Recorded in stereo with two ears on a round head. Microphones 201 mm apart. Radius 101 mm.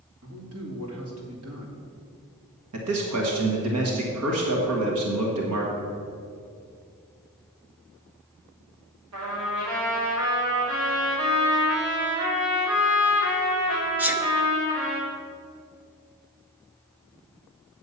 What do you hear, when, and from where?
0.2 s a man speaking: 70° right (ahead or behind), 2.5 m
2.7 s a man speaking: 75° right (ahead or behind), 1.6 m
9.1 s a trumpet: 85° right, 3 m
14.0 s a sneeze: 10° right (ahead or behind), 0.6 m